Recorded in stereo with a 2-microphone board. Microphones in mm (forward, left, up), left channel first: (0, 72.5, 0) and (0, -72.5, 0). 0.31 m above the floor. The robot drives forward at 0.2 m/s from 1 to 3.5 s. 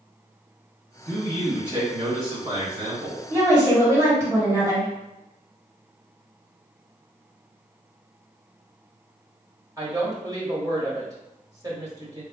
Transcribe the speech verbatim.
Do you take notice of my example? We always say what we like to one another. I don't believe a word of it, said Mister Din.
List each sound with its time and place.
1.1 s a man speaking: 35° right (ahead or behind), 1.5 m
3.3 s a woman speaking: 15° right (ahead or behind), 1.4 m
9.8 s a woman speaking: 25° right (ahead or behind), 1.0 m